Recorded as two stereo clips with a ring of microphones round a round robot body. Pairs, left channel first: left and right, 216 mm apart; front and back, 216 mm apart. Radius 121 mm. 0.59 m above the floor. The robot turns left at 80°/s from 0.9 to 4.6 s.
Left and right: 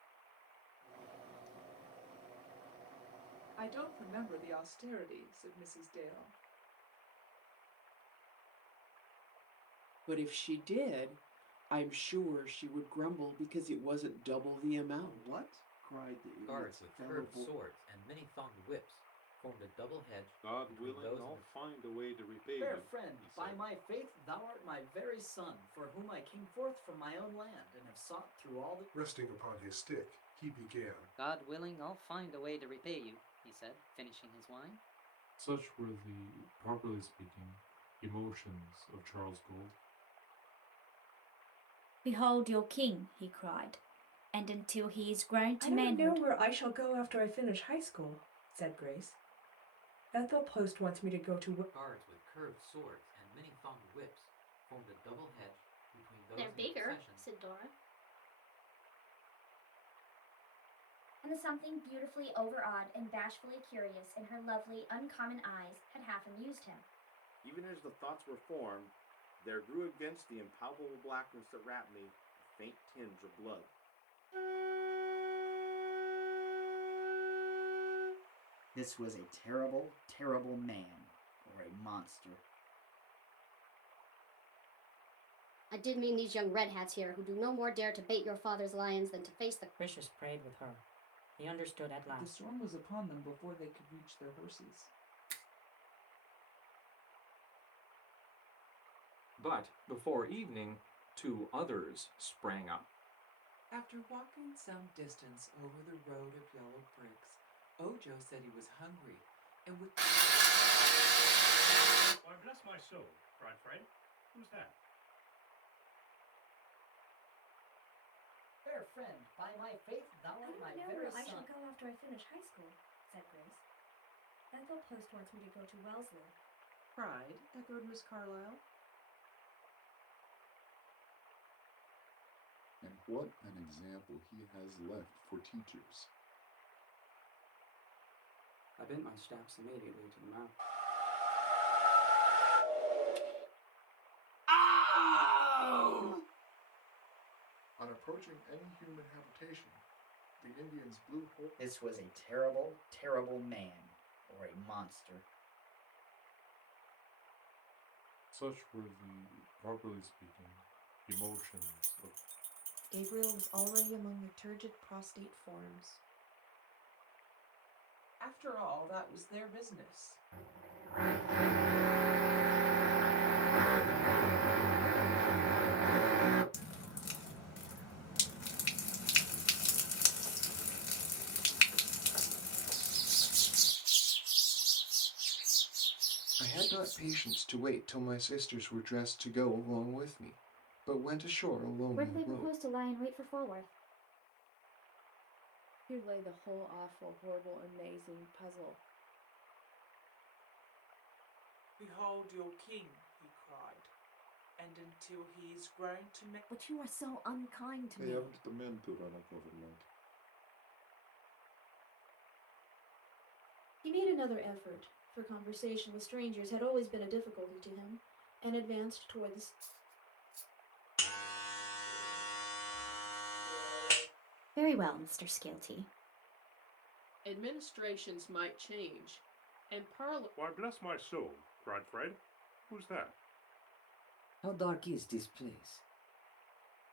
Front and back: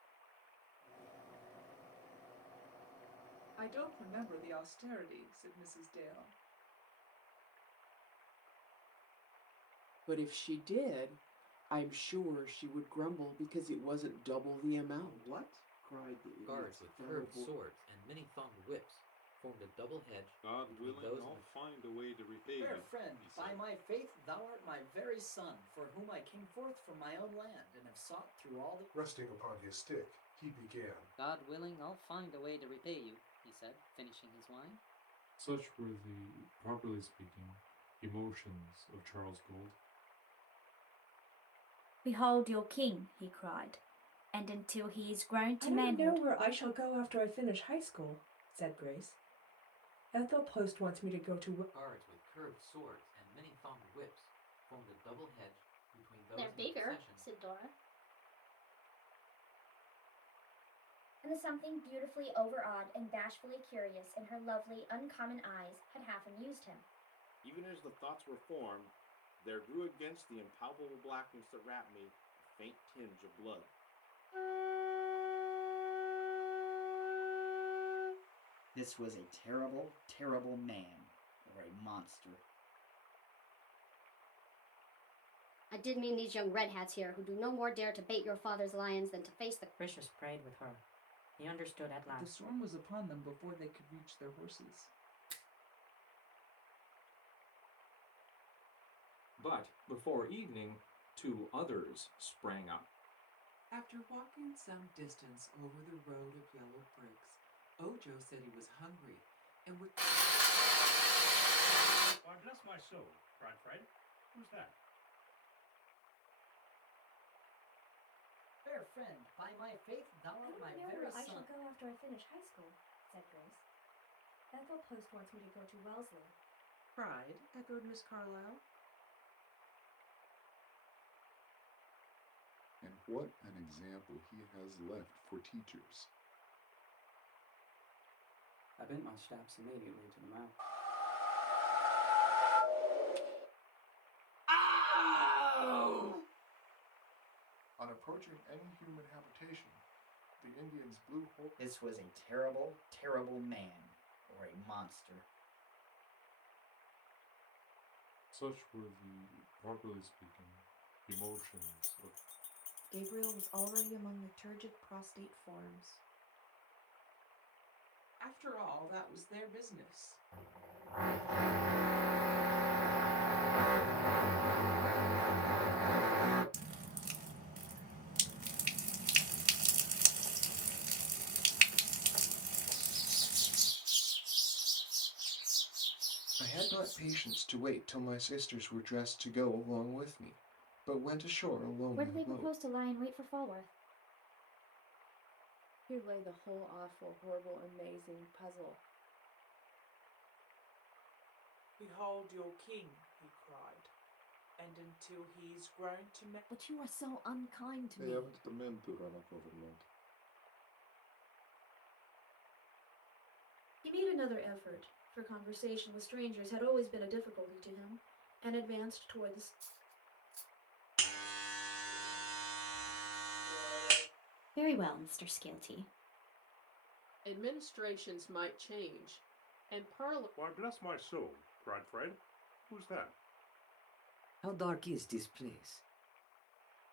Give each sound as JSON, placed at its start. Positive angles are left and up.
{"t": 3.6, "sound": "a woman speaking", "azimuth_deg": -65, "distance_m": 1.9}
{"t": 10.1, "sound": "a woman speaking", "azimuth_deg": -120, "distance_m": 0.8}
{"t": 15.0, "sound": "a woman speaking", "azimuth_deg": -80, "distance_m": 1.2}
{"t": 16.5, "sound": "a man speaking", "azimuth_deg": 125, "distance_m": 1.4}
{"t": 20.4, "sound": "a man speaking", "azimuth_deg": 10, "distance_m": 0.6}
{"t": 22.6, "sound": "a man speaking", "azimuth_deg": 175, "distance_m": 1.6}
{"t": 28.9, "sound": "a man speaking", "azimuth_deg": -105, "distance_m": 1.8}
{"t": 31.2, "sound": "a man speaking", "azimuth_deg": 10, "distance_m": 0.6}
{"t": 35.4, "sound": "a man speaking", "azimuth_deg": -135, "distance_m": 2.0}
{"t": 42.0, "sound": "a woman speaking", "azimuth_deg": -105, "distance_m": 0.7}
{"t": 45.6, "sound": "a woman speaking", "azimuth_deg": -120, "distance_m": 1.4}
{"t": 51.7, "sound": "a man speaking", "azimuth_deg": -105, "distance_m": 1.8}
{"t": 56.4, "sound": "a woman speaking", "azimuth_deg": -120, "distance_m": 1.3}
{"t": 61.2, "sound": "a woman speaking", "azimuth_deg": -135, "distance_m": 2.0}
{"t": 67.4, "sound": "a man speaking", "azimuth_deg": 25, "distance_m": 0.6}
{"t": 74.3, "sound": "a flute", "azimuth_deg": -100, "distance_m": 0.5}
{"t": 78.8, "sound": "a man speaking", "azimuth_deg": 20, "distance_m": 1.4}
{"t": 85.7, "sound": "a woman speaking", "azimuth_deg": -70, "distance_m": 0.9}
{"t": 89.8, "sound": "a man speaking", "azimuth_deg": -80, "distance_m": 1.0}
{"t": 92.1, "sound": "a woman speaking", "azimuth_deg": 160, "distance_m": 0.8}
{"t": 95.3, "sound": "a finger snap", "azimuth_deg": -120, "distance_m": 0.6}
{"t": 99.4, "sound": "a man speaking", "azimuth_deg": -5, "distance_m": 0.8}
{"t": 103.7, "sound": "a woman speaking", "azimuth_deg": -135, "distance_m": 1.7}
{"t": 110.0, "sound": "sawing", "azimuth_deg": -100, "distance_m": 1.3}
{"t": 112.2, "sound": "a man speaking", "azimuth_deg": -130, "distance_m": 2.0}
{"t": 118.7, "sound": "a man speaking", "azimuth_deg": -150, "distance_m": 2.0}
{"t": 120.4, "sound": "a woman speaking", "azimuth_deg": -105, "distance_m": 1.6}
{"t": 127.0, "sound": "a woman speaking", "azimuth_deg": -155, "distance_m": 1.0}
{"t": 132.8, "sound": "a man speaking", "azimuth_deg": 80, "distance_m": 0.7}
{"t": 138.8, "sound": "a man speaking", "azimuth_deg": -130, "distance_m": 1.5}
{"t": 140.6, "sound": "a whoosh", "azimuth_deg": -110, "distance_m": 1.3}
{"t": 144.5, "sound": "a scream", "azimuth_deg": -100, "distance_m": 1.4}
{"t": 147.8, "sound": "a man speaking", "azimuth_deg": 135, "distance_m": 1.5}
{"t": 151.6, "sound": "a man speaking", "azimuth_deg": -160, "distance_m": 1.7}
{"t": 158.3, "sound": "a man speaking", "azimuth_deg": -25, "distance_m": 0.9}
{"t": 161.1, "sound": "keys jangling", "azimuth_deg": -50, "distance_m": 0.6}
{"t": 162.9, "sound": "a woman speaking", "azimuth_deg": -65, "distance_m": 1.0}
{"t": 168.2, "sound": "a woman speaking", "azimuth_deg": 170, "distance_m": 1.7}
{"t": 170.3, "sound": "a drill", "azimuth_deg": -105, "distance_m": 2.0}
{"t": 176.5, "sound": "dripping", "azimuth_deg": 130, "distance_m": 1.4}
{"t": 182.7, "sound": "a bird", "azimuth_deg": -115, "distance_m": 0.6}
{"t": 186.4, "sound": "a man speaking", "azimuth_deg": 45, "distance_m": 0.8}
{"t": 192.0, "sound": "a woman speaking", "azimuth_deg": -155, "distance_m": 1.1}
{"t": 195.9, "sound": "a woman speaking", "azimuth_deg": -130, "distance_m": 0.7}
{"t": 201.8, "sound": "a woman speaking", "azimuth_deg": -115, "distance_m": 1.8}
{"t": 206.5, "sound": "a woman speaking", "azimuth_deg": 30, "distance_m": 0.6}
{"t": 208.0, "sound": "a man speaking", "azimuth_deg": -125, "distance_m": 0.7}
{"t": 213.8, "sound": "a woman speaking", "azimuth_deg": -145, "distance_m": 2.0}
{"t": 219.6, "sound": "a dropped coin", "azimuth_deg": -155, "distance_m": 1.8}
{"t": 221.0, "sound": "a buzzer", "azimuth_deg": 170, "distance_m": 1.1}
{"t": 224.6, "sound": "a woman speaking", "azimuth_deg": -30, "distance_m": 0.7}
{"t": 227.2, "sound": "a woman speaking", "azimuth_deg": -125, "distance_m": 0.9}
{"t": 230.4, "sound": "a man speaking", "azimuth_deg": 25, "distance_m": 0.7}
{"t": 234.4, "sound": "a man speaking", "azimuth_deg": 90, "distance_m": 0.6}